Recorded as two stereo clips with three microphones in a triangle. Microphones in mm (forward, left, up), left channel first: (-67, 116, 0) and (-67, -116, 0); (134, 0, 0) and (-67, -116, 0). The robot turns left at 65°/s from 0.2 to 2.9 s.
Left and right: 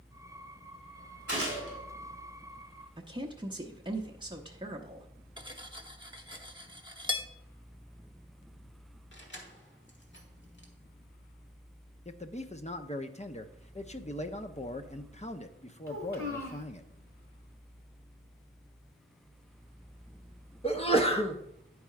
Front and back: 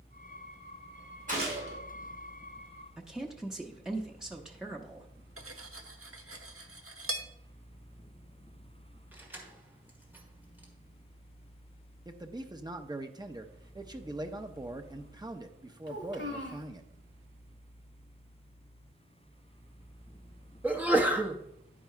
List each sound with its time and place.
1.3 s a gunshot: 95° right, 4 m; by 1.8 s 125° right, 4 m
3.0 s a woman speaking: 65° right, 0.7 m
5.4 s cutlery clinking: 160° right, 0.9 m
9.1 s keys jangling: 130° left, 1.5 m
12.1 s a man speaking: 145° left, 0.6 m
15.9 s a child speaking: 70° left, 2.0 m
20.6 s a sneeze: 135° left, 0.9 m